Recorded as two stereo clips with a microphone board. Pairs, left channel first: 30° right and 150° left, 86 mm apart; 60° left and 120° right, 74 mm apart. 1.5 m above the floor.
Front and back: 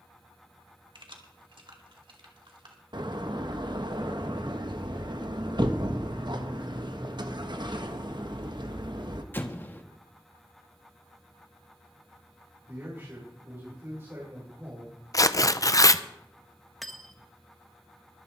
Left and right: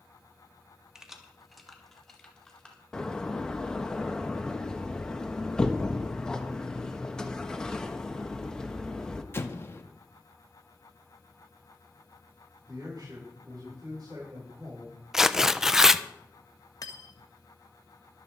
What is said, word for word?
The airship was a third site of home.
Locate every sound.
0.9 s keys jangling: 160° left, 1.7 m; by 2.8 s 140° left, 3 m
2.9 s a door slam: 140° left, 1.1 m
9.3 s an explosion: 20° left, 1.1 m
12.7 s a man speaking: 160° right, 6.5 m
15.1 s tearing paper: 40° right, 0.5 m
16.8 s cutlery clinking: 60° left, 1.0 m